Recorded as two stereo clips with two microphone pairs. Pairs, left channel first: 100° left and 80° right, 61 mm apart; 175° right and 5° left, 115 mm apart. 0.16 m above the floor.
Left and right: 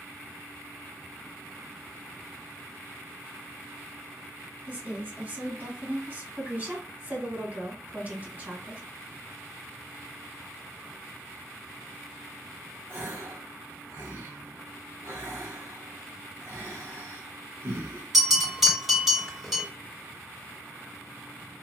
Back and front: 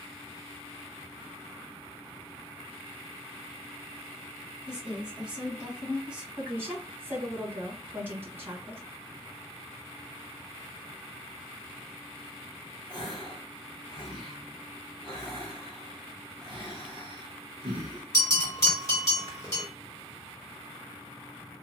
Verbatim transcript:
This is a so definite, Pagrusha, said the little girl, pointing to the chocolate.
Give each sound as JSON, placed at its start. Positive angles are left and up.
{"t": 4.7, "sound": "a woman speaking", "azimuth_deg": -70, "distance_m": 1.5}
{"t": 6.4, "sound": "a woman speaking", "azimuth_deg": -50, "distance_m": 1.7}
{"t": 12.9, "sound": "a gasp", "azimuth_deg": -40, "distance_m": 1.7}
{"t": 18.1, "sound": "a bell", "azimuth_deg": -170, "distance_m": 1.7}